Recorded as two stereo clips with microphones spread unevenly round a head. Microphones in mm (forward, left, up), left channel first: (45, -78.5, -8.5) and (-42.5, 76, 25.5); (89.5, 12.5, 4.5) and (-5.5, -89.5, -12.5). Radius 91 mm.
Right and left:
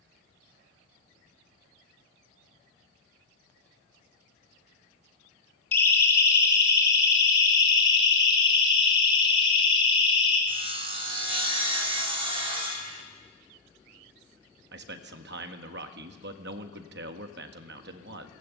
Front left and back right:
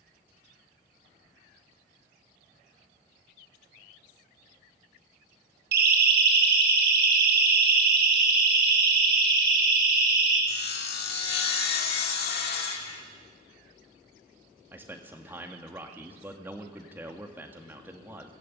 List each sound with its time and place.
5.7 s a siren: 140° right, 4.5 m; by 10.4 s 125° right, 9.5 m
10.5 s sawing: 55° left, 3 m
14.7 s a man speaking: 150° left, 1.7 m